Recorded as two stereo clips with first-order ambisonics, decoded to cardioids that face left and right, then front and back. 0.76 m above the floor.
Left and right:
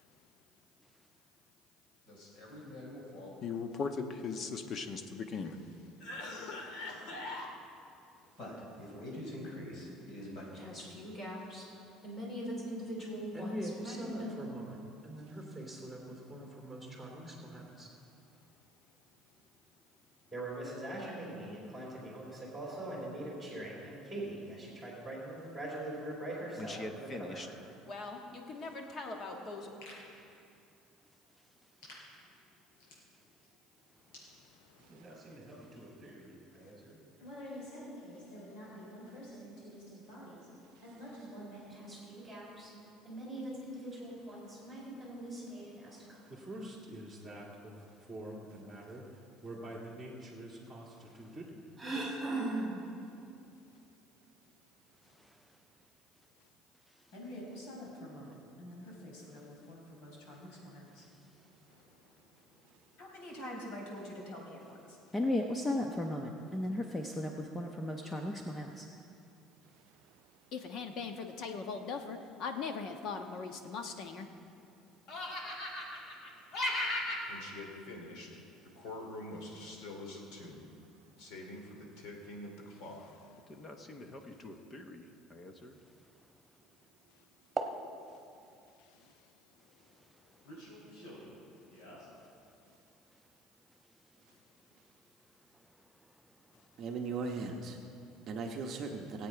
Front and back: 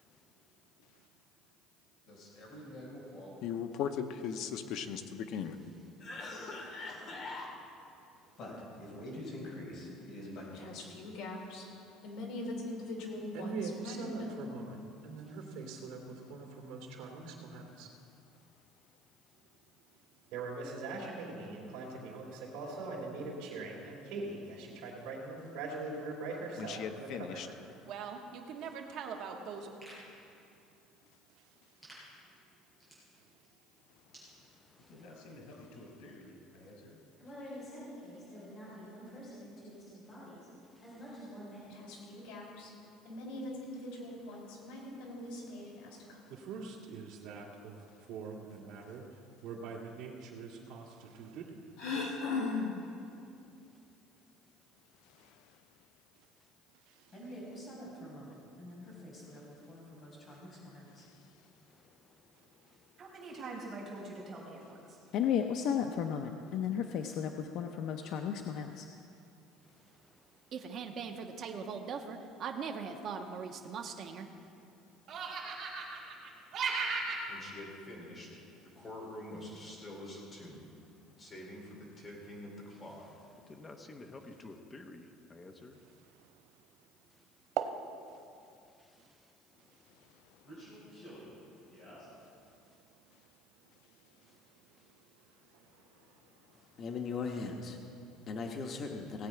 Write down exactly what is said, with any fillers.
He reported his suspicions to the king. But if wages increase, it is but... Has few gaps, and many of its individual ones... Henriette was silent for a moment, and then her face lit up with one of her most charming smiles. There were Missus Ashton and me inclined to be homesick also, and in need of cheering. Katie, as she tried to brighten, gradually right herself... When she had finished... Well, you can never tell about those... First is that of form and matter, whereby the nature is constituted. Henriette was silent for a moment, and then her face lit up with one of her most charming smiles. How many times have I told you to tell me at once? Henriette was silent for a moment, and then her face lit up with one of her most charming smiles. If it hadn't been for the tale of Old Duffer, I'd never have thought of Maurice the Mustanger. She had finished, the courtroom was as still as a tomb, saving for the ticking of the clock. It did not seem to help you to a theory, I answered. Ritual killing, yes? I am in your hands, and I feel certain that I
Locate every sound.
2.0 s a man speaking: 45° left, 3.5 m; by 3.3 s 70° left, 4 m
3.4 s a man speaking: 35° left, 0.8 m
6.0 s a cough: 60° left, 2 m
8.4 s a man speaking: 45° left, 4 m
10.5 s a woman speaking: 25° left, 3 m
13.3 s a woman speaking: 175° left, 2.5 m
20.3 s a man speaking: straight behind, 2.5 m
26.6 s a man speaking: 25° left, 0.8 m
27.9 s a woman speaking: 145° left, 1.3 m
29.8 s a pop: 85° left, 5 m
34.8 s a man speaking: 15° right, 4 m
37.2 s a woman speaking: 65° left, 4 m
41.7 s a woman speaking: straight ahead, 4.5 m
46.3 s a man speaking: 175° left, 1.9 m
51.8 s throat clearing: 15° right, 5 m
57.1 s a woman speaking: 70° left, 4 m
63.0 s a woman speaking: 115° left, 3.5 m
65.1 s a woman speaking: 15° left, 0.5 m
70.5 s a woman speaking: 130° left, 0.8 m
75.1 s laughter: 130° left, 2.5 m
77.3 s a man speaking: 70° left, 2.5 m
83.4 s a man speaking: 55° left, 0.7 m
87.6 s a pop: 160° right, 0.8 m
90.5 s a man speaking: 55° left, 4.5 m
96.8 s a man speaking: 50° right, 0.8 m